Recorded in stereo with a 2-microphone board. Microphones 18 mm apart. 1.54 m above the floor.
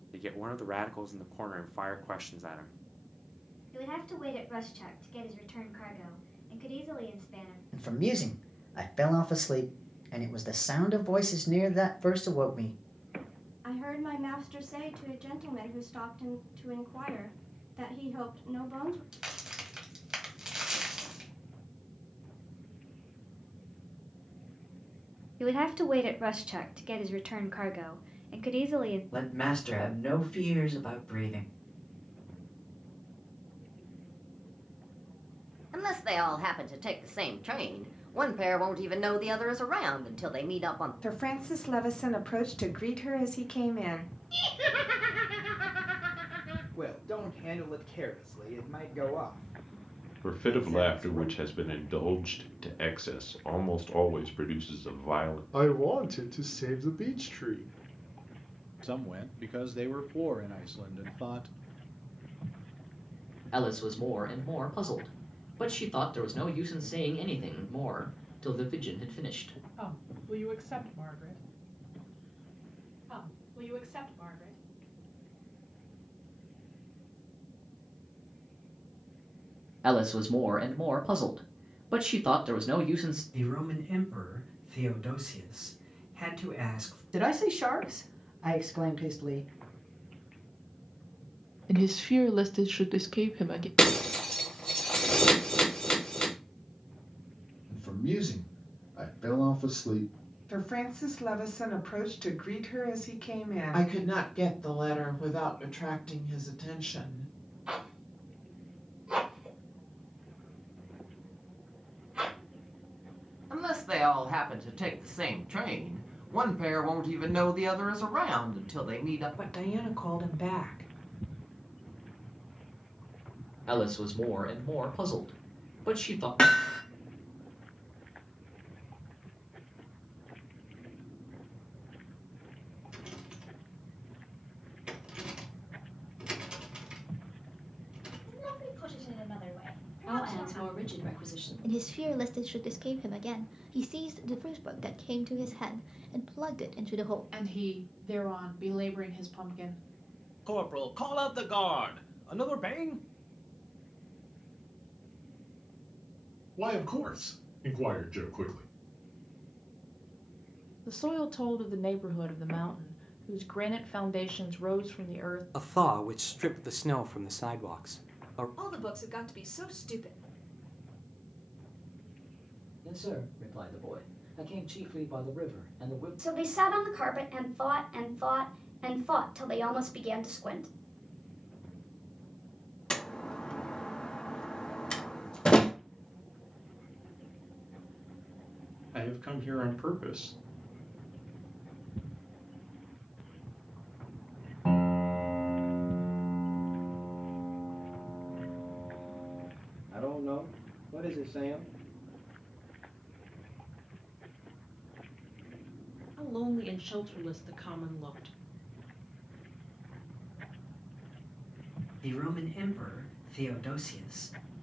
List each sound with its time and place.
0.1 s a man speaking: 15° right (ahead or behind), 0.6 m
3.7 s a woman speaking: 60° left (ahead or behind), 2 m
7.7 s a man speaking: 50° left (ahead or behind), 1.1 m
13.6 s a woman speaking: 70° right (ahead or behind), 1.6 m
19.1 s a crack: 40° right (ahead or behind), 1.5 m
25.4 s a woman speaking: 85° right, 0.8 m
29.1 s a man speaking: 75° left (ahead or behind), 2.0 m
35.7 s a woman speaking: 60° right (ahead or behind), 0.8 m
41.0 s a woman speaking: 65° left (ahead or behind), 0.9 m
44.3 s laughter: centre (ahead or behind), 0.5 m
46.8 s a man speaking: 50° left (ahead or behind), 0.8 m
50.2 s a man speaking: 85° left, 0.7 m
55.5 s a man speaking: 30° left (ahead or behind), 0.7 m
58.8 s a man speaking: 65° right (ahead or behind), 0.6 m
63.5 s a man speaking: 65° left (ahead or behind), 1.3 m
69.8 s a woman speaking: 20° right (ahead or behind), 0.7 m
73.1 s a woman speaking: 65° right (ahead or behind), 2.5 m
79.8 s a man speaking: 70° right (ahead or behind), 0.8 m
83.3 s a man speaking: 55° right (ahead or behind), 1.9 m
87.1 s a man speaking: 70° right (ahead or behind), 1.3 m
91.7 s a woman speaking: 20° right (ahead or behind), 0.6 m
93.8 s breaking glass: 65° left (ahead or behind), 1.9 m
97.7 s a man speaking: 85° left, 1.4 m
100.5 s a woman speaking: 75° left (ahead or behind), 1.7 m
103.7 s a woman speaking: 65° left (ahead or behind), 1.4 m
107.7 s a zipper: 70° right (ahead or behind), 3 m
113.5 s a woman speaking: 75° right (ahead or behind), 1.4 m
119.4 s a woman speaking: 60° left (ahead or behind), 1.5 m
123.7 s a man speaking: 55° left (ahead or behind), 1.1 m
126.4 s hammering: 75° left (ahead or behind), 1.3 m
132.9 s a rattle: 75° right (ahead or behind), 1.4 m
138.3 s a woman speaking: 50° left (ahead or behind), 1.4 m
140.1 s a woman speaking: 85° left, 2 m
141.6 s a woman speaking: 40° right (ahead or behind), 0.6 m
147.3 s a woman speaking: 55° right (ahead or behind), 1.3 m
150.5 s a man speaking: 50° left (ahead or behind), 0.7 m
156.6 s a man speaking: 60° right (ahead or behind), 2.5 m
160.9 s a woman speaking: 65° left (ahead or behind), 0.8 m
165.5 s a man speaking: 15° right (ahead or behind), 0.6 m
168.6 s a woman speaking: 55° left (ahead or behind), 1.1 m
172.8 s a man speaking: 65° right (ahead or behind), 2 m
176.2 s a woman speaking: 75° right (ahead or behind), 1.3 m
182.9 s a door slam: 60° left (ahead or behind), 0.8 m
188.9 s a man speaking: 75° right (ahead or behind), 1.3 m
194.7 s a piano: 20° right (ahead or behind), 1.5 m
199.9 s a man speaking: 85° right, 2.5 m
206.2 s a woman speaking: 15° right (ahead or behind), 0.8 m
212.0 s a man speaking: 85° left, 2.5 m